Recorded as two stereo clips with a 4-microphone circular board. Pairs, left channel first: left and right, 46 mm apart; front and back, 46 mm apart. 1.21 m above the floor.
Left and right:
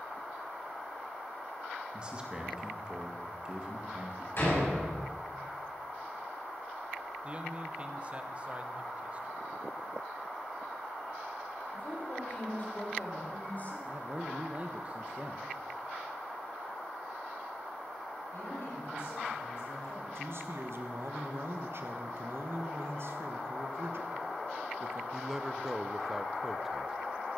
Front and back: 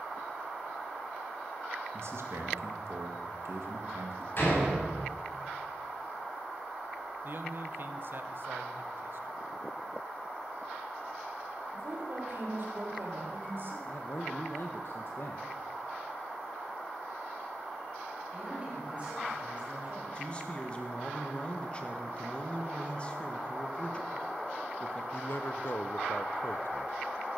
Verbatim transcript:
Missus Barrington Pole gave him time to The young man came and sat beside him and kissed him. I think my cane was broke by Hawkins. I've learned a new language since then. Two spheres revolving around each other can only remain spherical or rigid. If we let her go without protest.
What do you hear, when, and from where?
1.9 s a man speaking: 160° right, 2 m
4.4 s a door slam: 45° left, 7 m
7.2 s a man speaking: 150° right, 1.2 m
11.7 s a woman speaking: 140° left, 3.5 m
13.8 s a man speaking: 30° right, 0.9 m
18.3 s a man speaking: 120° left, 6 m
20.1 s a man speaking: 65° right, 1.3 m
25.1 s a man speaking: 10° right, 0.6 m